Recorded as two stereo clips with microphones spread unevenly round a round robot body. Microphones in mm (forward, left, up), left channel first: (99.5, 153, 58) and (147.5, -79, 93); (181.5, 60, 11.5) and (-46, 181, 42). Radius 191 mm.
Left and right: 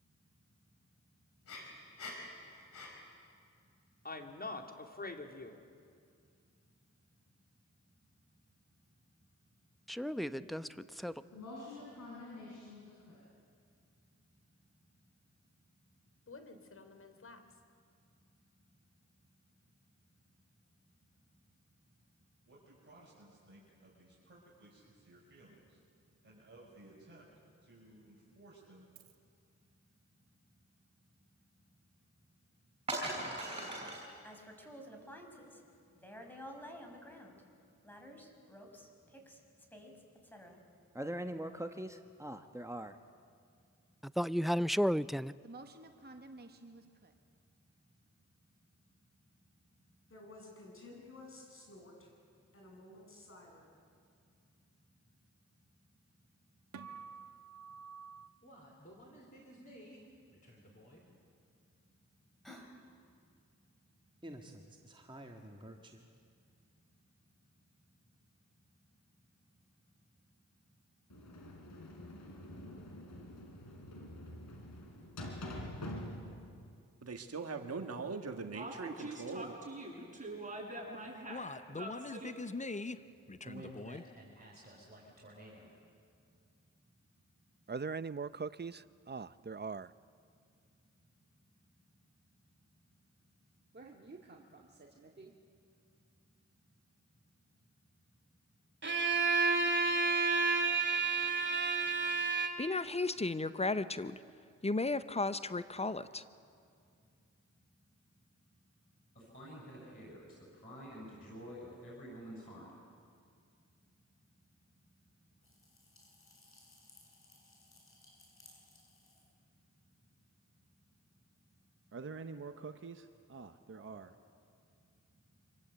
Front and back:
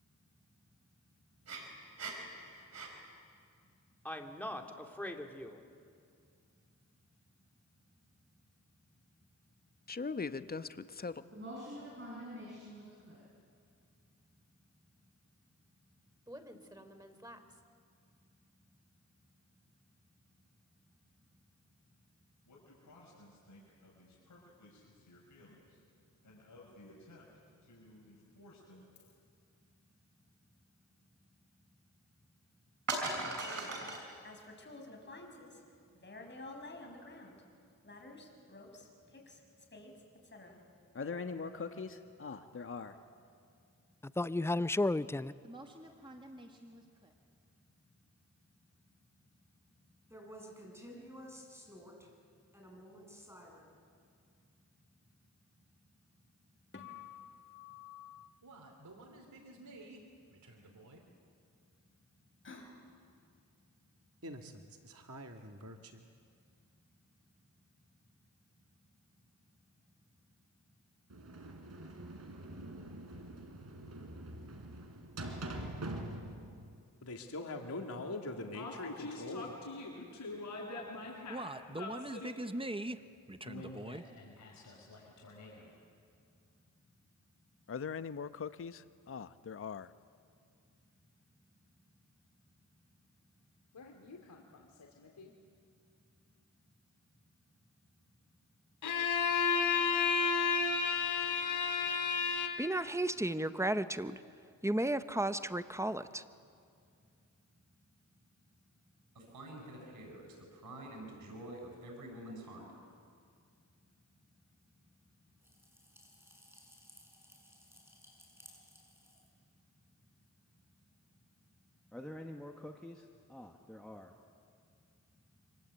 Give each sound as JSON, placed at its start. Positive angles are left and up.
{"t": 1.4, "sound": "breathing", "azimuth_deg": 135, "distance_m": 5.0}
{"t": 4.0, "sound": "a woman speaking", "azimuth_deg": 55, "distance_m": 3.0}
{"t": 9.9, "sound": "a woman speaking", "azimuth_deg": 15, "distance_m": 1.1}
{"t": 11.3, "sound": "a woman speaking", "azimuth_deg": 110, "distance_m": 8.0}
{"t": 16.3, "sound": "a woman speaking", "azimuth_deg": 75, "distance_m": 3.0}
{"t": 22.4, "sound": "a man speaking", "azimuth_deg": -40, "distance_m": 6.0}
{"t": 28.9, "sound": "a dropped coin", "azimuth_deg": -90, "distance_m": 2.0}
{"t": 32.9, "sound": "breaking glass", "azimuth_deg": -155, "distance_m": 3.0}
{"t": 34.2, "sound": "a woman speaking", "azimuth_deg": 20, "distance_m": 6.0}
{"t": 41.0, "sound": "a man speaking", "azimuth_deg": 5, "distance_m": 1.2}
{"t": 44.0, "sound": "a man speaking", "azimuth_deg": 30, "distance_m": 0.5}
{"t": 45.4, "sound": "a woman speaking", "azimuth_deg": -130, "distance_m": 1.5}
{"t": 50.1, "sound": "a woman speaking", "azimuth_deg": 70, "distance_m": 9.0}
{"t": 56.7, "sound": "a guitar", "azimuth_deg": -90, "distance_m": 1.2}
{"t": 58.4, "sound": "a man speaking", "azimuth_deg": 160, "distance_m": 3.0}
{"t": 62.5, "sound": "a gasp", "azimuth_deg": 10, "distance_m": 4.5}
{"t": 64.2, "sound": "a man speaking", "azimuth_deg": -155, "distance_m": 1.3}
{"t": 71.1, "sound": "a sliding door", "azimuth_deg": 130, "distance_m": 3.5}
{"t": 77.0, "sound": "a man speaking", "azimuth_deg": -60, "distance_m": 1.8}
{"t": 78.5, "sound": "a woman speaking", "azimuth_deg": -20, "distance_m": 8.5}
{"t": 81.3, "sound": "a man speaking", "azimuth_deg": 85, "distance_m": 1.1}
{"t": 83.4, "sound": "a man speaking", "azimuth_deg": -25, "distance_m": 5.5}
{"t": 87.7, "sound": "a man speaking", "azimuth_deg": -30, "distance_m": 0.8}
{"t": 93.7, "sound": "a woman speaking", "azimuth_deg": -30, "distance_m": 2.5}
{"t": 98.8, "sound": "a violin", "azimuth_deg": -40, "distance_m": 3.0}
{"t": 102.6, "sound": "a woman speaking", "azimuth_deg": 70, "distance_m": 1.0}
{"t": 109.2, "sound": "a man speaking", "azimuth_deg": 160, "distance_m": 7.5}
{"t": 115.4, "sound": "a pop", "azimuth_deg": 70, "distance_m": 8.0}
{"t": 121.9, "sound": "a man speaking", "azimuth_deg": -110, "distance_m": 0.8}